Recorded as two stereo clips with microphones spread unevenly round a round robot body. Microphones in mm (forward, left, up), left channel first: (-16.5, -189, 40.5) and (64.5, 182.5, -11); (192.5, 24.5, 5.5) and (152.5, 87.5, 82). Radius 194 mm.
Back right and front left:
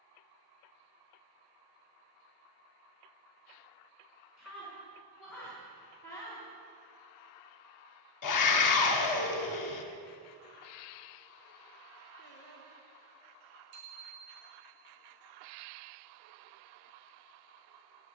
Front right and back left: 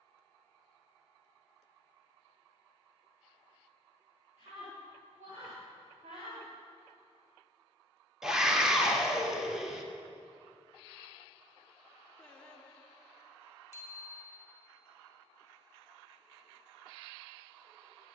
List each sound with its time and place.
4.4 s a scream: 170° left, 5 m; by 6.5 s 175° left, 3.5 m
8.2 s a scream: 80° right, 1.7 m
12.2 s singing: 40° right, 1.7 m
13.7 s a bicycle bell: 65° left, 4.5 m